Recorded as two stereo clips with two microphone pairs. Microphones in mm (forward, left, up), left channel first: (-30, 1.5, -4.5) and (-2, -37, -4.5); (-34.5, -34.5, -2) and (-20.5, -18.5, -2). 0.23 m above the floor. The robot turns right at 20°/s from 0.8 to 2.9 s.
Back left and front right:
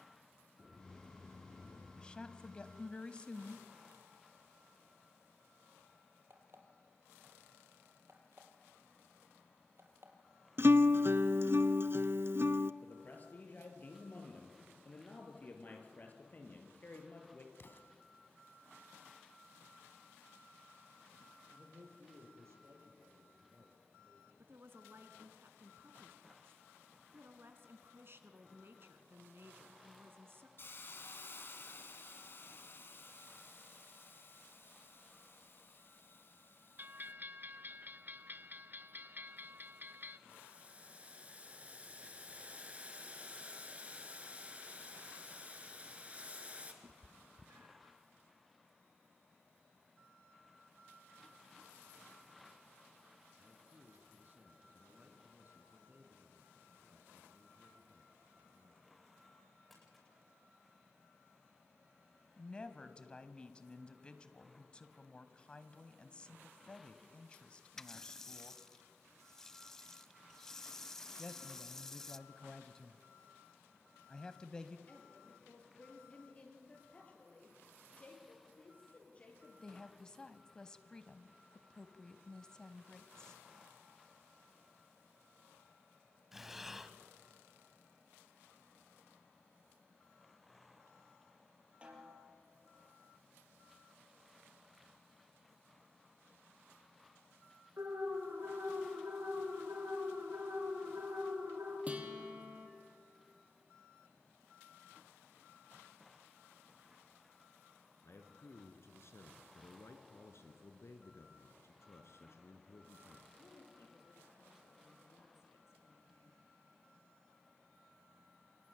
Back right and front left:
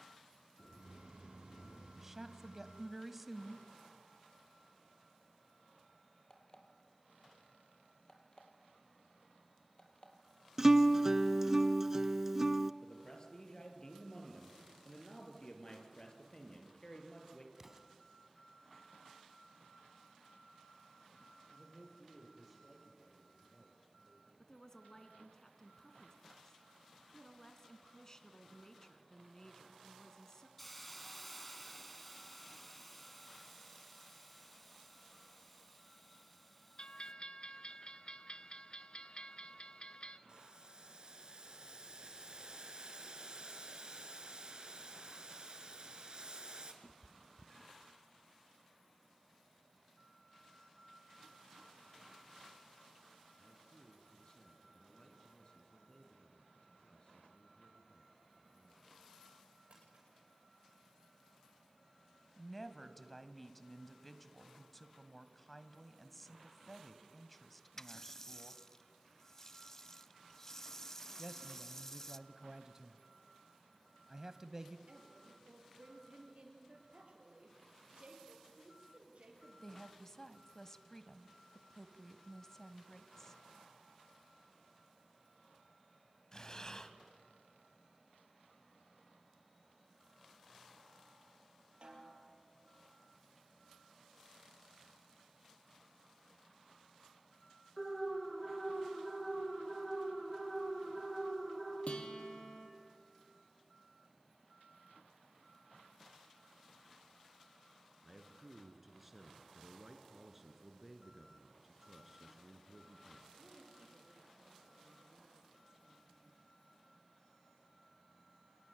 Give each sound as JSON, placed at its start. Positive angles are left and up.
{"t": 0.6, "sound": "a sliding door", "azimuth_deg": -125, "distance_m": 5.5}
{"t": 2.0, "sound": "a woman speaking", "azimuth_deg": 105, "distance_m": 1.0}
{"t": 6.3, "sound": "an alarm clock", "azimuth_deg": -80, "distance_m": 3.0}
{"t": 10.6, "sound": "a guitar", "azimuth_deg": -25, "distance_m": 0.6}
{"t": 12.8, "sound": "a man speaking", "azimuth_deg": 175, "distance_m": 4.0}
{"t": 17.6, "sound": "an explosion", "azimuth_deg": 120, "distance_m": 1.0}
{"t": 21.5, "sound": "a man speaking", "azimuth_deg": -40, "distance_m": 6.0}
{"t": 24.4, "sound": "a woman speaking", "azimuth_deg": -75, "distance_m": 2.0}
{"t": 30.6, "sound": "a hiss", "azimuth_deg": 145, "distance_m": 1.7}
{"t": 36.8, "sound": "a bell", "azimuth_deg": -95, "distance_m": 0.8}
{"t": 40.3, "sound": "boiling", "azimuth_deg": 5, "distance_m": 2.5}
{"t": 46.8, "sound": "a cat meowing", "azimuth_deg": -65, "distance_m": 0.7}
{"t": 53.4, "sound": "a man speaking", "azimuth_deg": -90, "distance_m": 3.0}
{"t": 59.7, "sound": "crumpling", "azimuth_deg": 40, "distance_m": 10.0}
{"t": 62.4, "sound": "a woman speaking", "azimuth_deg": 160, "distance_m": 1.4}
{"t": 67.8, "sound": "a running tap", "azimuth_deg": -165, "distance_m": 0.7}
{"t": 71.2, "sound": "a man speaking", "azimuth_deg": 80, "distance_m": 1.0}
{"t": 74.9, "sound": "a woman speaking", "azimuth_deg": 65, "distance_m": 6.0}
{"t": 79.6, "sound": "a woman speaking", "azimuth_deg": -175, "distance_m": 1.0}
{"t": 86.3, "sound": "breathing", "azimuth_deg": -130, "distance_m": 1.3}
{"t": 91.8, "sound": "a snare drum", "azimuth_deg": 10, "distance_m": 5.0}
{"t": 97.8, "sound": "an alarm", "azimuth_deg": -50, "distance_m": 5.0}
{"t": 101.9, "sound": "a guitar", "azimuth_deg": -115, "distance_m": 3.0}
{"t": 108.0, "sound": "a man speaking", "azimuth_deg": 125, "distance_m": 2.5}
{"t": 113.4, "sound": "a woman speaking", "azimuth_deg": 105, "distance_m": 6.0}